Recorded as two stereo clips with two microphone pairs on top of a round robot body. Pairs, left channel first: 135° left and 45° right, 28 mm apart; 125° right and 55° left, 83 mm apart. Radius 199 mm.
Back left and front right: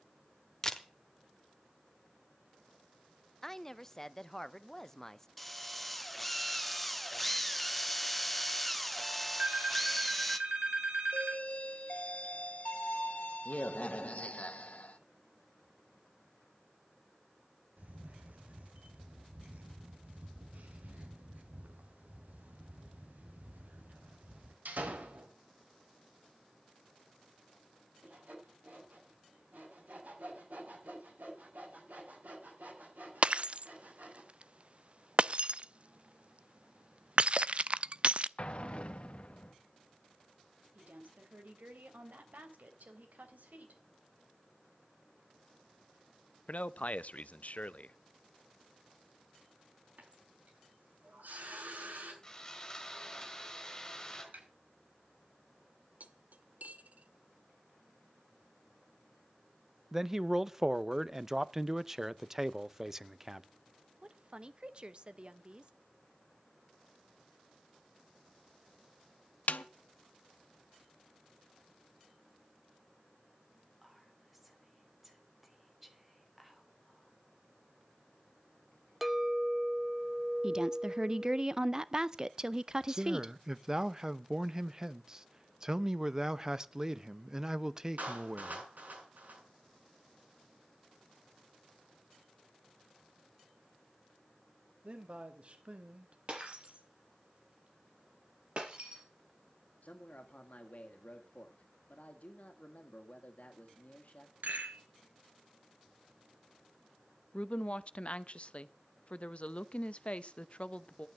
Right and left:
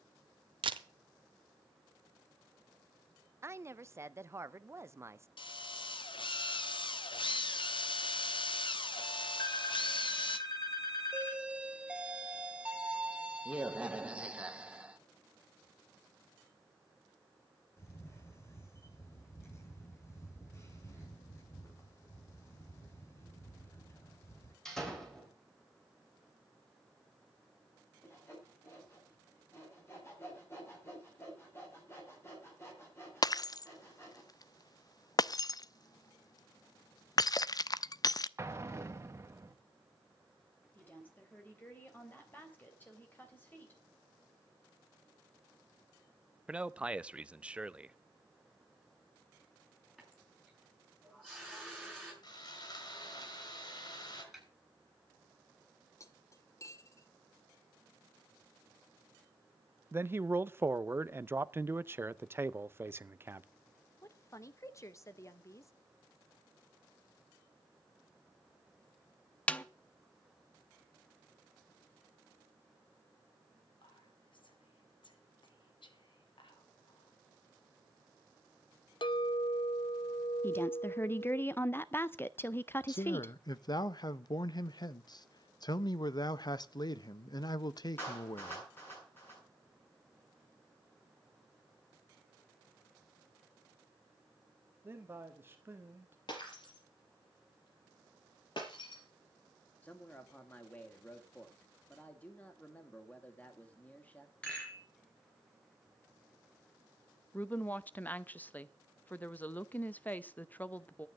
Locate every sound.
0.6 s a camera shutter: 65° left, 0.9 m
3.4 s a woman speaking: 70° left, 1.0 m
5.4 s a drill: 135° right, 1.0 m
9.4 s a phone ringing: 85° right, 2.5 m
11.1 s a doorbell: 130° left, 1.6 m
17.8 s a camera shutter: 65° right, 2.5 m
24.6 s a door slam: 40° right, 3.5 m
28.0 s sawing: 65° right, 7.5 m
33.2 s breaking glass: 85° right, 0.5 m
38.4 s an explosion: 105° left, 2.0 m
40.8 s a woman speaking: 55° right, 3.5 m
46.5 s a man speaking: 130° left, 0.9 m
50.0 s a running tap: 40° right, 7.5 m
52.2 s sawing: 155° right, 4.5 m
54.3 s a snare drum: 30° right, 9.5 m
56.0 s cutlery clinking: 70° right, 1.2 m
59.9 s a man speaking: 25° left, 0.8 m
64.0 s a woman speaking: 80° right, 1.3 m
69.5 s a snare drum: 165° left, 0.8 m
73.8 s whispering: 125° right, 3.5 m
79.0 s a clink: 125° right, 0.9 m
80.4 s a woman speaking: 80° right, 0.7 m
82.9 s a man speaking: 105° right, 1.0 m
88.0 s a clap: 60° right, 8.5 m
94.8 s a man speaking: straight ahead, 1.7 m
96.3 s breaking glass: 90° right, 4.5 m
99.8 s a man speaking: 165° left, 1.9 m
104.4 s a rattle: 45° right, 4.5 m
107.3 s a woman speaking: 170° left, 1.0 m